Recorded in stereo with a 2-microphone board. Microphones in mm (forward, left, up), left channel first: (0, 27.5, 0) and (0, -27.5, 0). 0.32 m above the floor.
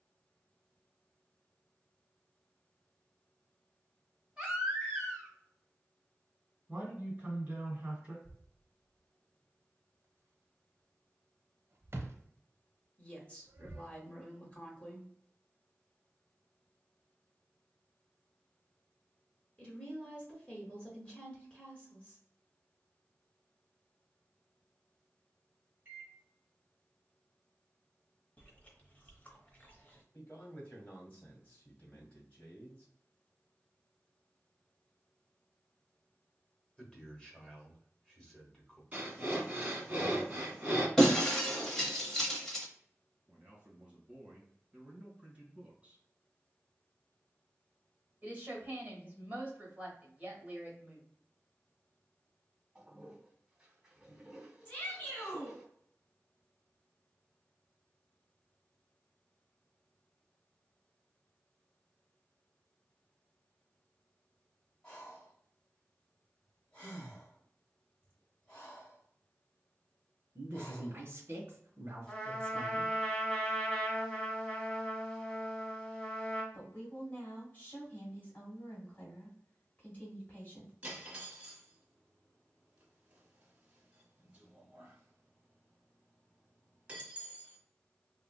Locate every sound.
4.4 s a baby crying: 15° right (ahead or behind), 1.7 m
6.7 s a man speaking: 20° right (ahead or behind), 1.8 m
8.2 s a thud: 55° right (ahead or behind), 0.6 m
13.0 s a woman speaking: 20° left (ahead or behind), 0.9 m
19.6 s a woman speaking: 20° left (ahead or behind), 1.2 m
25.9 s a microwave: 40° right (ahead or behind), 1.4 m
28.4 s chewing: 30° left (ahead or behind), 0.7 m
30.1 s a man speaking: 30° left (ahead or behind), 1.4 m
36.8 s a man speaking: 15° left (ahead or behind), 1.2 m
38.9 s breathing: 30° right (ahead or behind), 1.1 m
41.0 s breaking glass: 10° left (ahead or behind), 0.9 m
43.3 s a man speaking: 20° right (ahead or behind), 1.4 m
48.2 s a woman speaking: 30° right (ahead or behind), 1.4 m
52.8 s a toilet flushing: 15° right (ahead or behind), 1.9 m
54.6 s a shout: 30° left (ahead or behind), 1.6 m
64.8 s breathing: 25° left (ahead or behind), 1.4 m
70.3 s a man speaking: 45° right (ahead or behind), 1.3 m
72.1 s a trumpet: 10° left (ahead or behind), 1.0 m
76.5 s a woman speaking: 35° left (ahead or behind), 1.7 m
80.8 s cutlery clinking: 20° right (ahead or behind), 1.2 m